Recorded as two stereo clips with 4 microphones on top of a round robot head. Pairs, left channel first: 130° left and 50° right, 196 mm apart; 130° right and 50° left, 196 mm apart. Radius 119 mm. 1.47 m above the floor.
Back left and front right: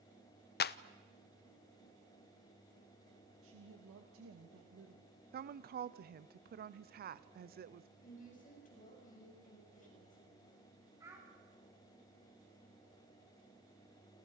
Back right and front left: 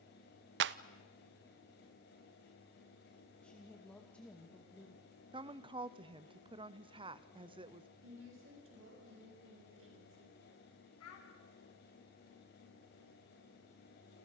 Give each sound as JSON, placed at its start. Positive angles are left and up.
{"t": 0.6, "sound": "a clap", "azimuth_deg": 85, "distance_m": 0.5}
{"t": 3.4, "sound": "a woman speaking", "azimuth_deg": -45, "distance_m": 2.5}
{"t": 5.3, "sound": "a woman speaking", "azimuth_deg": -15, "distance_m": 0.6}
{"t": 8.0, "sound": "a woman speaking", "azimuth_deg": 75, "distance_m": 8.5}
{"t": 11.0, "sound": "a child speaking", "azimuth_deg": -125, "distance_m": 7.0}